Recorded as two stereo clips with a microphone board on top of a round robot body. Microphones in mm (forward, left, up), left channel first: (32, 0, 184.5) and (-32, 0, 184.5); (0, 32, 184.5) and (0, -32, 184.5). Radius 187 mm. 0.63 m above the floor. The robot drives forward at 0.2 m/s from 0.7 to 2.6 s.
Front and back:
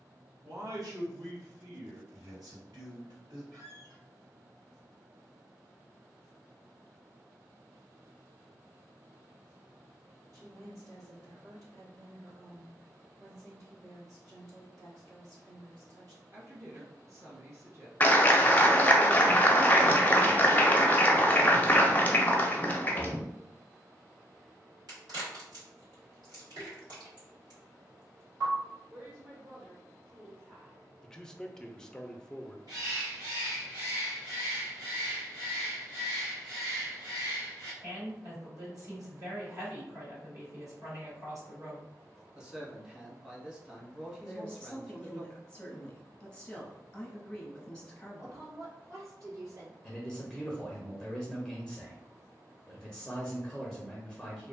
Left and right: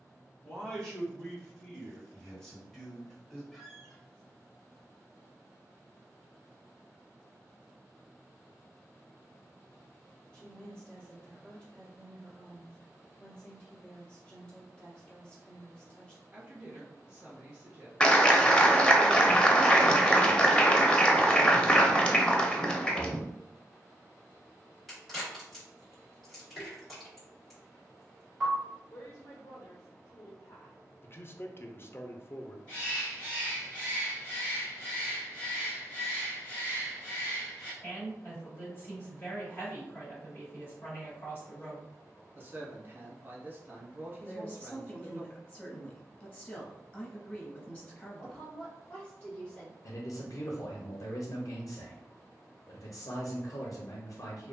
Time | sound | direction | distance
0.4 | a man speaking | 165° left | 1.8 m
2.1 | a man speaking | 170° left | 1.8 m
3.5 | a squeak | 165° left | 2.0 m
10.3 | a woman speaking | 165° left | 1.7 m
16.3 | a woman speaking | 160° right | 0.9 m
18.0 | a clap | 30° left | 0.7 m
24.9 | a crack | straight behind | 1.8 m
28.9 | a woman speaking | 125° left | 0.9 m
31.0 | a man speaking | 75° left | 0.6 m
32.7 | a bird | 150° left | 1.3 m
37.8 | a woman speaking | 145° left | 1.9 m
42.4 | a man speaking | 110° right | 1.1 m
44.2 | a woman speaking | 60° left | 1.2 m
48.2 | a woman speaking | 160° left | 1.9 m
49.8 | a man speaking | 90° left | 0.7 m